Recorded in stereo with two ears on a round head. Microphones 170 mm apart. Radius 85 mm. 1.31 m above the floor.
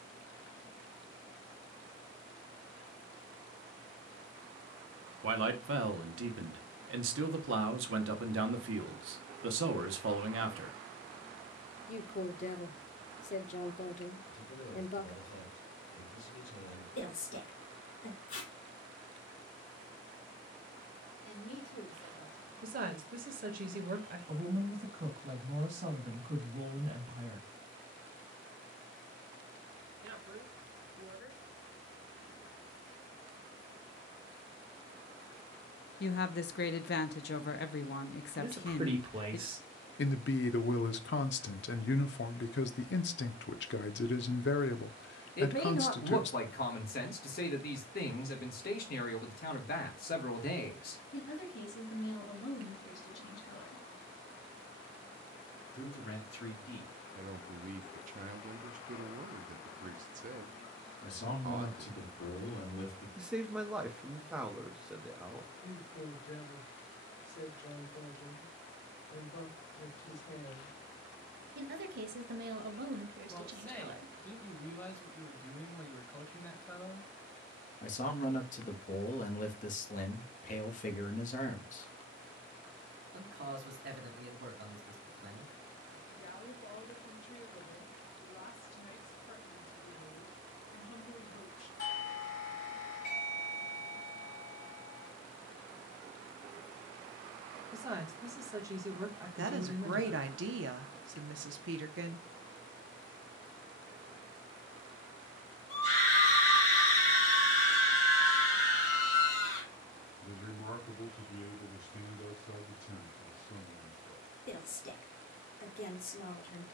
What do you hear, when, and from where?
5.2 s a man speaking: 80° right, 0.8 m
11.9 s a woman speaking: 40° left (ahead or behind), 0.5 m
14.3 s a man speaking: 80° left, 2 m
16.9 s a woman speaking: 80° left, 1.8 m
18.3 s tape being pulled: 50° left (ahead or behind), 1.6 m
21.2 s a woman speaking: 80° left, 1.8 m
22.6 s a woman speaking: 50° right (ahead or behind), 0.9 m
24.3 s a woman speaking: 40° right (ahead or behind), 1.6 m
30.0 s a woman speaking: 70° right (ahead or behind), 1.2 m
36.0 s a woman speaking: 60° left (ahead or behind), 0.6 m
38.4 s a man speaking: 30° right (ahead or behind), 1.1 m
40.0 s a man speaking: 65° left (ahead or behind), 0.6 m
45.4 s a man speaking: 55° left (ahead or behind), 1.2 m
51.1 s a woman speaking: 70° left (ahead or behind), 2.5 m
55.7 s a man speaking: 70° left (ahead or behind), 2 m
57.1 s a man speaking: 45° right (ahead or behind), 0.5 m
61.0 s a man speaking: 70° left (ahead or behind), 2.5 m
63.2 s a man speaking: 5° right (ahead or behind), 0.7 m
65.6 s a woman speaking: 65° left (ahead or behind), 1.9 m
71.5 s a woman speaking: 55° right (ahead or behind), 0.8 m
73.3 s a man speaking: 10° left (ahead or behind), 1.1 m
77.8 s a man speaking: 45° left (ahead or behind), 0.8 m
83.1 s a man speaking: 65° right (ahead or behind), 1.3 m
86.1 s a woman speaking: 70° left (ahead or behind), 2.5 m
91.8 s a doorbell: 50° left (ahead or behind), 1.6 m
97.7 s a woman speaking: 20° right (ahead or behind), 1.0 m
99.4 s a woman speaking: 70° right (ahead or behind), 0.7 m
105.7 s a scream: 80° left, 2.5 m
110.2 s a man speaking: 80° left, 1.8 m
114.5 s a woman speaking: 50° left (ahead or behind), 1.2 m